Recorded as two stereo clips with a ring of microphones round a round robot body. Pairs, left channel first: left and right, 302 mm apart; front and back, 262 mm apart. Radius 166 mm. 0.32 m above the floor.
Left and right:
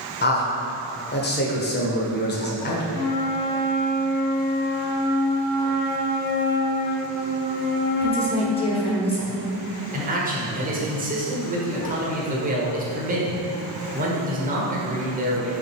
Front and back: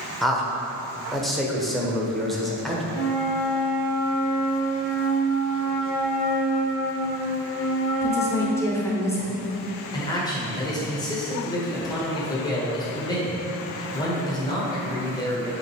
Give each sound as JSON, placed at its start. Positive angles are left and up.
{"t": 0.2, "sound": "a man speaking", "azimuth_deg": 90, "distance_m": 1.2}
{"t": 2.9, "sound": "a flute", "azimuth_deg": 40, "distance_m": 1.4}
{"t": 8.0, "sound": "a woman speaking", "azimuth_deg": 60, "distance_m": 0.9}
{"t": 9.9, "sound": "a man speaking", "azimuth_deg": -60, "distance_m": 1.4}